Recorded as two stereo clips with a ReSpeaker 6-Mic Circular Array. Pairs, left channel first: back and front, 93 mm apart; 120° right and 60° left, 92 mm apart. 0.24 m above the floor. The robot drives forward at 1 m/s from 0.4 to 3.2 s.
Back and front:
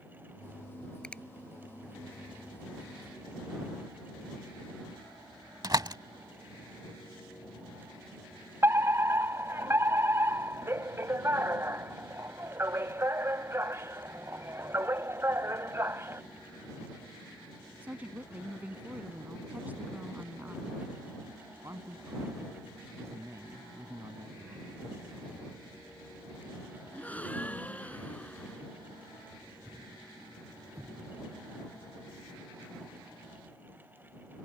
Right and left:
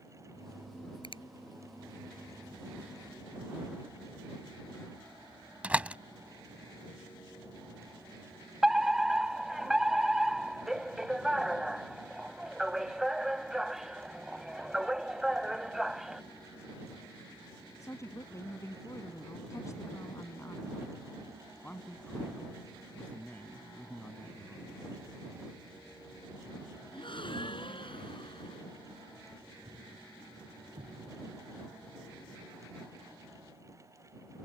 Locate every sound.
1.0 s a finger snap: 100° right; by 1.2 s 105° right
5.6 s a door slam: 10° right
8.6 s a fire alarm: 20° right
17.8 s a woman speaking: 70° right
21.6 s a man speaking: 50° right
26.9 s a gasp: 110° right
29.6 s a thud: 55° left